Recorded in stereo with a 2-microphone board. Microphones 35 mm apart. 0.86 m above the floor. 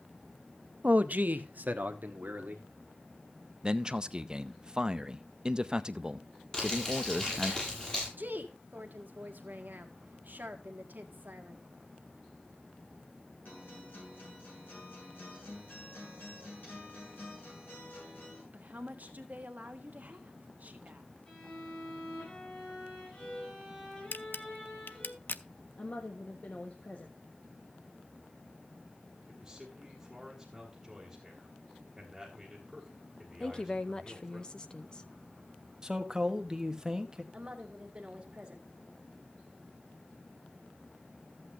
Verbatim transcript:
Oh, gee, said Ogden wearily. Then Trotsky again, fiery, indefatigable, giving orders and... Gee! Thornton's voice rang out, sharp in the tense silence. But how much do they allow you to have? She asked. A mother would have been always present. It was simply Florence Mountjoy's hair, and that made it perfect. Thank you very much for your assistance. So, Cole, do you think? A mother would have been always present.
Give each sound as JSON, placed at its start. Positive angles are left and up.
{"t": 0.8, "sound": "a man speaking", "side_deg": -50, "distance_m": 0.6}
{"t": 3.6, "sound": "a man speaking", "side_deg": -30, "distance_m": 0.6}
{"t": 6.5, "sound": "crumpling", "side_deg": 25, "distance_m": 7.0}
{"t": 8.2, "sound": "a woman speaking", "side_deg": -65, "distance_m": 1.5}
{"t": 13.4, "sound": "a guitar", "side_deg": 60, "distance_m": 8.0}
{"t": 18.5, "sound": "a woman speaking", "side_deg": -55, "distance_m": 1.4}
{"t": 21.3, "sound": "a violin", "side_deg": 20, "distance_m": 9.0}
{"t": 24.1, "sound": "a camera shutter", "side_deg": 75, "distance_m": 0.5}
{"t": 25.8, "sound": "a woman speaking", "side_deg": 45, "distance_m": 1.3}
{"t": 29.3, "sound": "a man speaking", "side_deg": -5, "distance_m": 2.5}
{"t": 33.4, "sound": "a woman speaking", "side_deg": 20, "distance_m": 0.8}
{"t": 35.8, "sound": "a man speaking", "side_deg": -20, "distance_m": 1.1}
{"t": 37.3, "sound": "a woman speaking", "side_deg": -25, "distance_m": 1.8}